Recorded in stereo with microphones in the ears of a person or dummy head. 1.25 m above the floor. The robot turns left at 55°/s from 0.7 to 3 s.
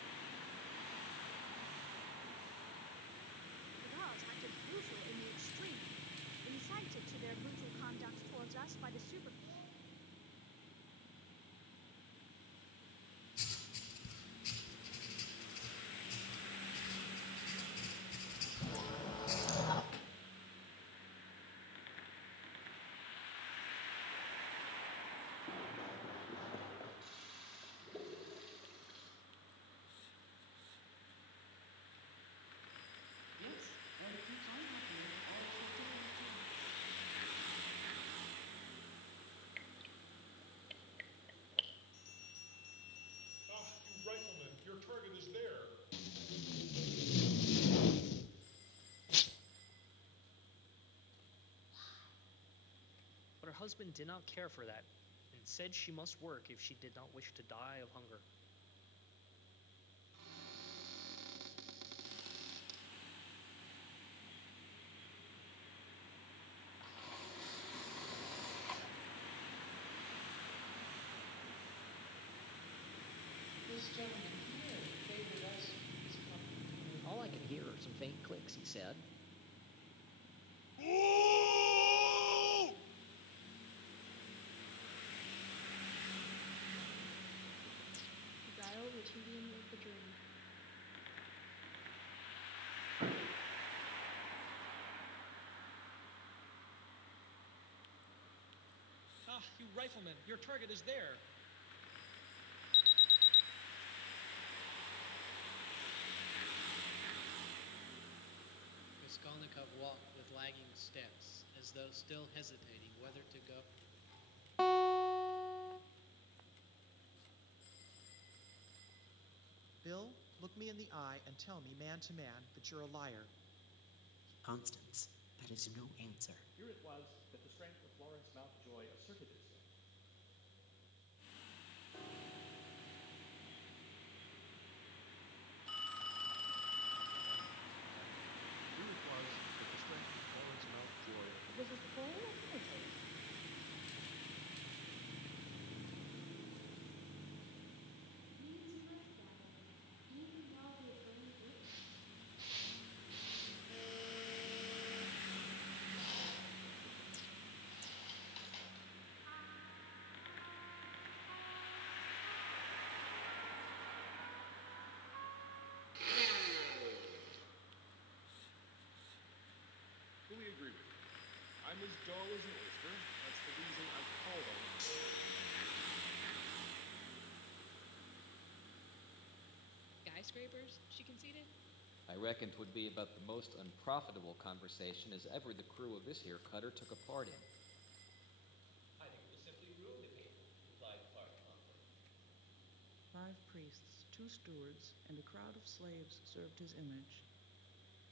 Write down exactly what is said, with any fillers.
The guards acted brutal in the extreme, incited to their brutal conduct towards us by the super... Your target is there. But her husband did not care for that, and said she must work if she did not wish to die of hunger. This gentleman here favored us with his company here. All I can hear are some faint clicks, he said. Ooh! Beguile the tedium of the journey. Ah, you rifleman, your target is there. Raskolnikov walked with lagging steps, as though still hesitating whether to go. Bill, look me in the eye and tell me, man to man, that you're a liar. Constance, that is no answer. Here it was that the strength of Florence Mountjoy asserted itself. Here it was that the strength of Florence Mountjoy... It was as plain as anything. These you must gather, even while they burn it. Fully agree with you. I'm as dull as an oyster. That's the reason I call them... Skyscrapers, she conceded. I reckon 'twould be about the most unprofitable conversation as ever the crew of this here cutter took a part in. I think it was simply rude of him, replied Clark promptly. Five priests, two stewards, and a crowd of slaves served his image.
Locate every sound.
3.8 s a woman speaking: 50° right (ahead or behind), 0.5 m
9.4 s a child speaking: 80° right, 1.3 m
13.4 s writing: 65° left (ahead or behind), 3.5 m
18.6 s a whoosh: 20° left (ahead or behind), 1.5 m
19.9 s a thud: 65° left (ahead or behind), 1.6 m
25.5 s running footsteps: 25° left (ahead or behind), 2.5 m; by 26.9 s 20° left (ahead or behind), 4.5 m
27.0 s a toilet flushing: centre (ahead or behind), 3.5 m
33.4 s a woman speaking: 75° right (ahead or behind), 2.5 m
39.6 s dripping: centre (ahead or behind), 0.7 m
41.9 s a bell: 75° left (ahead or behind), 8.5 m
43.5 s a man speaking: 40° right (ahead or behind), 5 m
45.9 s tape being pulled: 65° left (ahead or behind), 0.7 m
51.7 s whispering: 75° left (ahead or behind), 9 m
53.4 s a man speaking: 15° left (ahead or behind), 0.6 m
60.1 s a cupboard door: 85° right, 2.5 m
66.8 s tearing paper: 5° left (ahead or behind), 5 m
73.7 s a woman speaking: 20° left (ahead or behind), 7 m
77.0 s a man speaking: 5° right (ahead or behind), 0.5 m
80.8 s a scream: 85° left, 0.8 m
88.5 s a woman speaking: 5° right (ahead or behind), 1.5 m
93.0 s an explosion: 35° right (ahead or behind), 0.6 m
99.3 s a man speaking: 40° right (ahead or behind), 1.0 m
102.7 s an alarm: 45° left (ahead or behind), 0.7 m
109.0 s a man speaking: 45° left (ahead or behind), 1.3 m
112.6 s ticking: 65° left (ahead or behind), 6 m
114.6 s a guitar: centre (ahead or behind), 1.1 m
119.8 s a man speaking: 20° right (ahead or behind), 0.6 m
124.4 s a woman speaking: 70° left (ahead or behind), 1.3 m
126.6 s a man speaking: 15° left (ahead or behind), 2 m
131.9 s a piano: 5° left (ahead or behind), 4 m
135.7 s a phone ringing: 5° left (ahead or behind), 1.7 m
138.8 s a man speaking: 85° right, 0.8 m
141.5 s a woman speaking: 20° right (ahead or behind), 2.5 m
148.3 s a woman speaking: 65° right (ahead or behind), 4 m
151.6 s footsteps: 20° right (ahead or behind), 7 m; by 153.6 s 30° right (ahead or behind), 8 m
153.7 s a phone buzzing: 5° left (ahead or behind), 4.5 m
155.9 s a rattle: 30° left (ahead or behind), 8 m
159.2 s a trumpet: 60° right (ahead or behind), 2 m
165.9 s a blender: 50° right (ahead or behind), 3 m
170.3 s a man speaking: 10° right (ahead or behind), 1.8 m
174.8 s a chime: 45° left (ahead or behind), 9.5 m
180.1 s a man speaking: 35° left (ahead or behind), 1.3 m
182.1 s a man speaking: 25° left (ahead or behind), 1.0 m
189.0 s a man speaking: 35° right (ahead or behind), 7 m
193.1 s a woman speaking: 55° right (ahead or behind), 0.9 m